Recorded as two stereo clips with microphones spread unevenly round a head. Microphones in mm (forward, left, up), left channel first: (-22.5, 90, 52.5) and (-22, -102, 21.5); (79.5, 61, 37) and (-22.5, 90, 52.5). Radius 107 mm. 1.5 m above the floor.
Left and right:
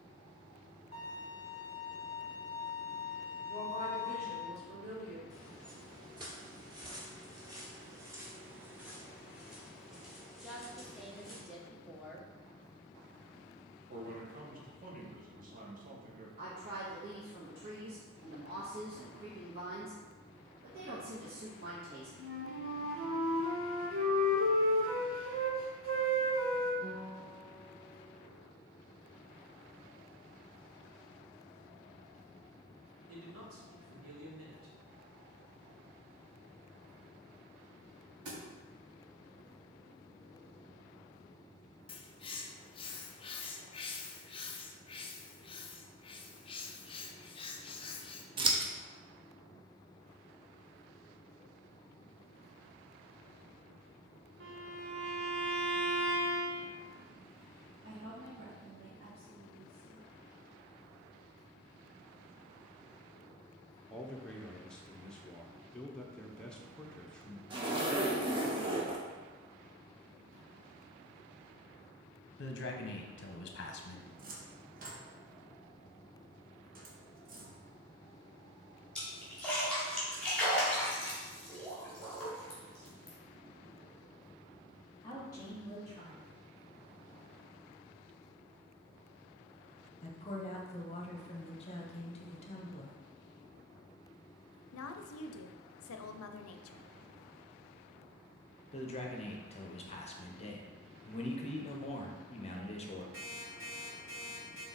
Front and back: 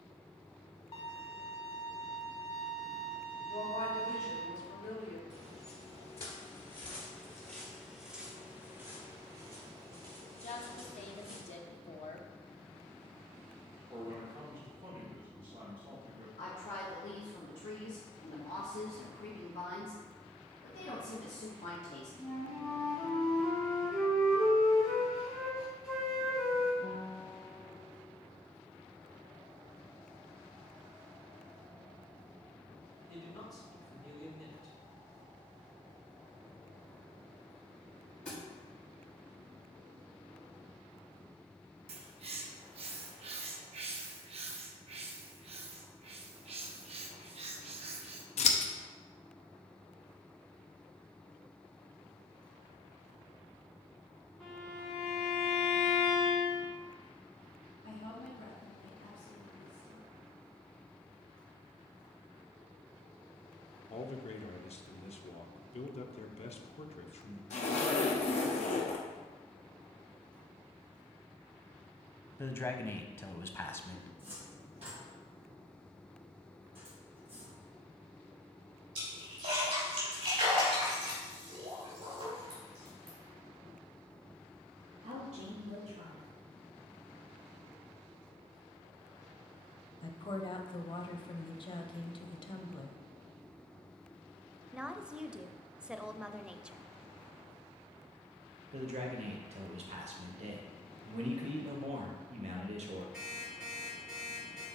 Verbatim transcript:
Your mind vision was familiar. Just the same as you did before. Or when it comes to funny business, I'm something that... I've tried the leaves from the trees, and the mosses, and creeping vines, but they don't seem to suit my taste. They did not speak for nearly a minute. All the great artists in this walk build up their best portraits from... The dragon ate until it was past me. How Jane will try. I poured out the water from the jug into the tumbler. Not as you do, said Old Mother Nature. But the dragon ate until it was past midday. When he could eat no more, he mounted his horse.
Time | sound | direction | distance
0.9 | a violin | 20° left | 1.3 m
3.5 | a woman speaking | 30° right | 1.9 m
5.3 | footsteps | 15° right | 2.5 m
10.4 | a woman speaking | straight ahead | 0.8 m
13.9 | a man speaking | 135° right | 1.6 m
16.4 | a woman speaking | 40° right | 1.5 m
22.2 | a flute | 110° right | 1.4 m
26.8 | a guitar | 135° right | 1.4 m
33.1 | a man speaking | 90° right | 2.5 m
38.2 | a thud | 70° right | 1.5 m
41.9 | a bird | 150° left | 0.6 m
48.4 | scissors | 25° right | 0.7 m
54.4 | a violin | 110° right | 1.3 m
57.8 | a woman speaking | 45° right | 1.3 m
63.9 | a man speaking | 5° left | 0.9 m
67.5 | a zipper | 20° right | 0.8 m
72.4 | a man speaking | 55° left | 0.8 m
74.2 | a cupboard door | 135° right | 1.2 m
79.0 | a splash | 175° left | 2.5 m
85.0 | a woman speaking | 165° left | 3 m
90.0 | a woman speaking | 30° left | 1.0 m
94.7 | a woman speaking | 80° left | 0.7 m
98.7 | a man speaking | 150° left | 1.2 m
103.1 | an alarm clock | 105° right | 2.5 m